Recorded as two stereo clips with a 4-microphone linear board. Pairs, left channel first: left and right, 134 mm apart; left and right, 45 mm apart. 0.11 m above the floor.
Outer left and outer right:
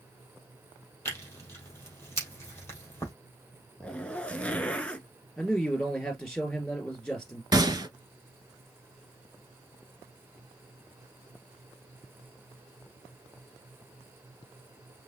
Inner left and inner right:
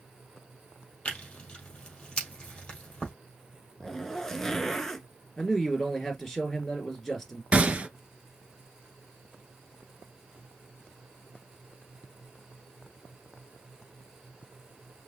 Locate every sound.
1.1 s tearing paper: 20° left (ahead or behind), 2.5 m
3.8 s a zipper: 10° left (ahead or behind), 0.5 m
5.4 s a man speaking: 5° left (ahead or behind), 2.5 m
7.5 s a gunshot: 30° right (ahead or behind), 0.5 m